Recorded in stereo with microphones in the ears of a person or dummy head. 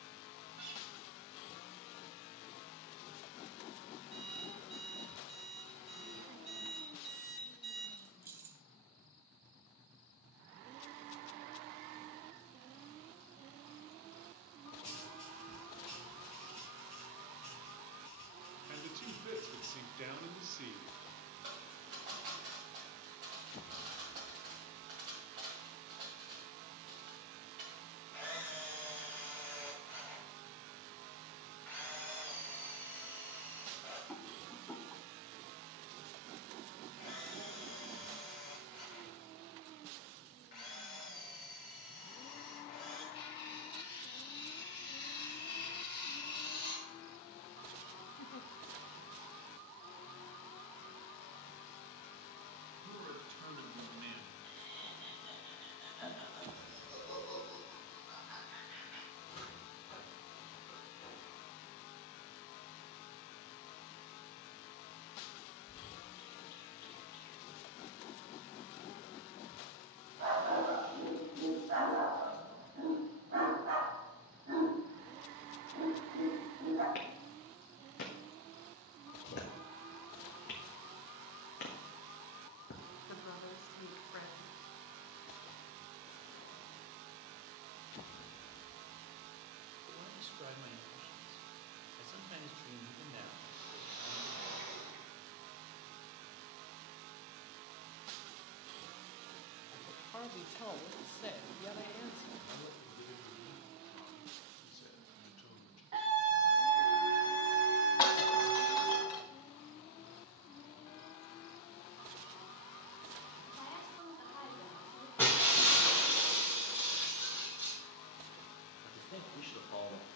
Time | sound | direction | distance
0.6 | a guitar | 50° right (ahead or behind) | 2.5 m
4.1 | an alarm clock | 30° left (ahead or behind) | 3.5 m
8.0 | keys jangling | 15° right (ahead or behind) | 0.8 m
14.8 | writing | 5° left (ahead or behind) | 4 m
18.7 | a man speaking | 50° right (ahead or behind) | 1.3 m
21.4 | a dropped coin | 30° right (ahead or behind) | 2 m
28.1 | a camera shutter | 10° left (ahead or behind) | 2 m
34.1 | a rattle | 5° left (ahead or behind) | 0.8 m
37.0 | a camera shutter | 40° left (ahead or behind) | 2.5 m
43.1 | cutlery clinking | 30° left (ahead or behind) | 1.8 m
48.2 | a giggle | 50° left (ahead or behind) | 0.5 m
52.8 | a man speaking | 70° right (ahead or behind) | 2.5 m
54.4 | laughter | centre (ahead or behind) | 3 m
59.1 | a cupboard door | 35° left (ahead or behind) | 4.5 m
65.7 | a bird | 55° left (ahead or behind) | 2 m
70.2 | a dog barking | 50° right (ahead or behind) | 4 m
77.0 | a clap | 40° left (ahead or behind) | 1.3 m
83.1 | a woman speaking | 85° left | 1.0 m
89.9 | a man speaking | 35° right (ahead or behind) | 1.4 m
93.4 | a whoosh | 60° right (ahead or behind) | 5 m
99.7 | a man speaking | 10° left (ahead or behind) | 0.8 m
102.5 | a woman speaking | 70° left (ahead or behind) | 1.1 m
105.9 | a scream | 30° right (ahead or behind) | 0.9 m
108.0 | breaking glass | 30° left (ahead or behind) | 2.5 m
113.5 | a woman speaking | 20° left (ahead or behind) | 4.5 m
115.2 | breaking glass | 10° left (ahead or behind) | 3.5 m
118.8 | a man speaking | 50° left (ahead or behind) | 1.1 m